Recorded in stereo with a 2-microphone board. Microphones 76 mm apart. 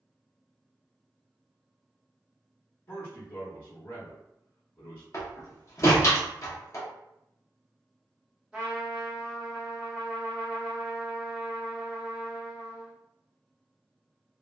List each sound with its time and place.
2.9 s a man speaking: 30° left (ahead or behind), 1.6 m
5.1 s a door slam: 40° left (ahead or behind), 0.8 m
8.5 s a trumpet: 10° right (ahead or behind), 1.7 m